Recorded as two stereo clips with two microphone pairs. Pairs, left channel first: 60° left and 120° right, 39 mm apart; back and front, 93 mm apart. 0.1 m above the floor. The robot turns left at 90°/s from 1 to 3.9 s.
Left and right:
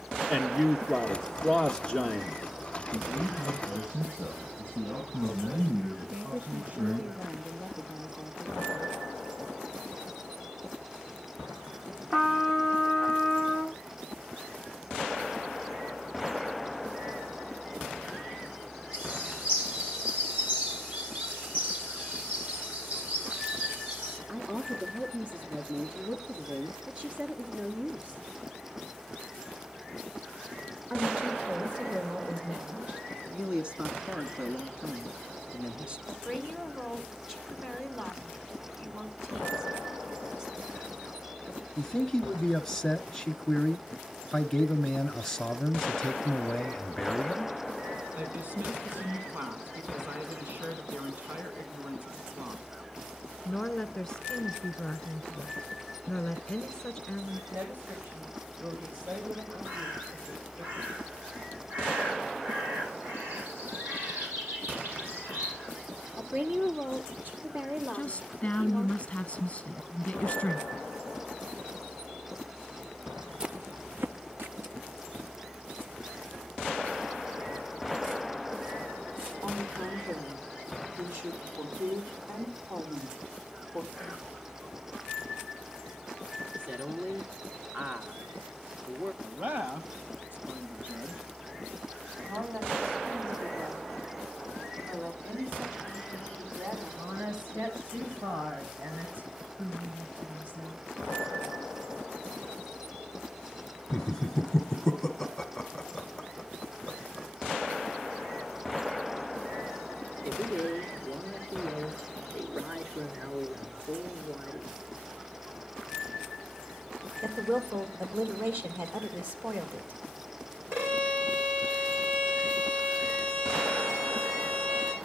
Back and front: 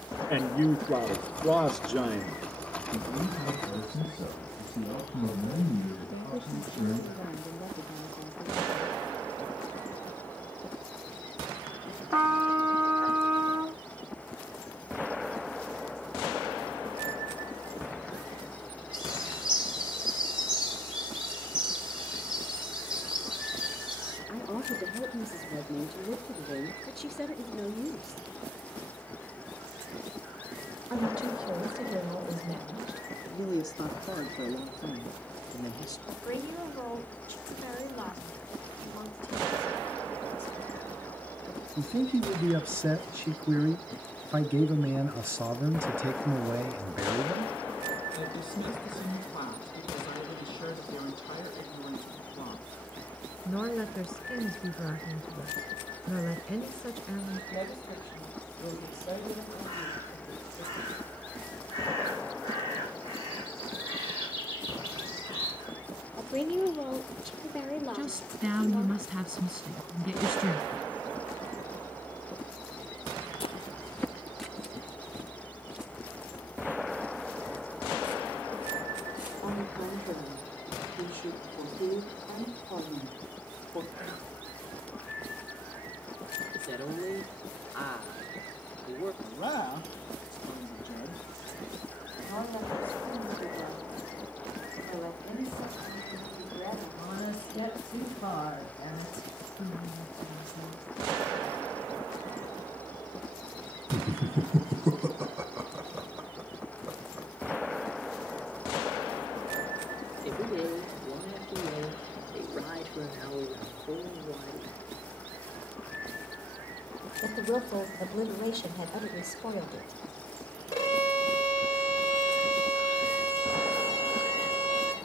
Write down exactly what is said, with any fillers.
And you fly across giant. I offered to help Missus Redmayne to look for the ring, but she said it was no use. Are you too close to where all is now? Julius thought hard for a long time, and then he stopped. Bring you a roll very long. You want to. You think he would be upset, she queried, if I gave a man a sovereign to take them away and bury them? I dismissed this new class because I would be sure that their entire ignorance was wrong. Nor let their skins be brought into it, nor let any such errant legislation will be cited in our views. I'll bring you a roll each of the very long. Just down, you must have some sleep and get your strength back. On the contrary, we should forgive and pardon for said only I will work around. On a step too far, Emmett. Every day, one after the other, they ride for an hour around full wide. But the willful obliteration had utterly spoiled it.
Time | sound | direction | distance
0.3 | a man speaking | 170° left | 1.2 m
2.9 | a man speaking | 55° right | 8 m
6.0 | a woman speaking | 160° right | 2.5 m
12.1 | a trumpet | 70° right | 1.6 m
18.9 | a bird | 80° right | 5.5 m
24.3 | a woman speaking | 95° right | 1.6 m
30.9 | a woman speaking | 75° right | 3.5 m
33.3 | a man speaking | 165° right | 2 m
36.1 | a woman speaking | 150° right | 1.4 m
41.8 | a man speaking | 20° right | 1.2 m
48.2 | a woman speaking | 150° right | 4 m
53.5 | a woman speaking | 105° left | 1.2 m
57.5 | a woman speaking | 130° right | 5.5 m
59.6 | a bird | 120° right | 5 m
66.2 | a woman speaking | 100° right | 3 m
67.9 | a woman speaking | 65° left | 1.3 m
73.4 | footsteps | 175° left | 0.5 m
79.4 | a woman speaking | 115° right | 5 m
83.9 | whispering | 85° right | 8 m
86.5 | a woman speaking | 115° right | 1.5 m
89.2 | a man speaking | 145° right | 2.5 m
92.2 | a woman speaking | 115° right | 6 m
97.0 | a woman speaking | 140° right | 6 m
103.9 | laughter | 15° right | 1.4 m
110.2 | a man speaking | 85° right | 1.9 m
117.2 | a woman speaking | 130° right | 3 m
120.7 | a violin | 125° right | 6 m